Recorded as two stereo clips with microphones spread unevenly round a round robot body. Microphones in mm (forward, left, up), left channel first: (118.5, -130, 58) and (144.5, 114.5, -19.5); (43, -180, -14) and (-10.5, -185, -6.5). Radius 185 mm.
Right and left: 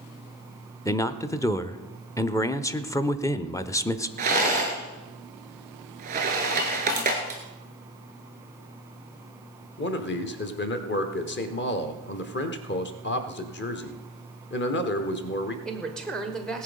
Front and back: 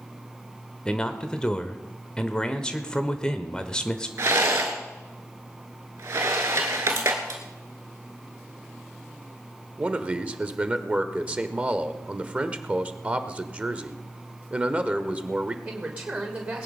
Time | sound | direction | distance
0.8 | a man speaking | 10° left | 0.8 m
4.2 | a rattle | 155° left | 1.0 m
9.8 | a man speaking | 120° right | 1.1 m
15.7 | a man speaking | 135° left | 1.2 m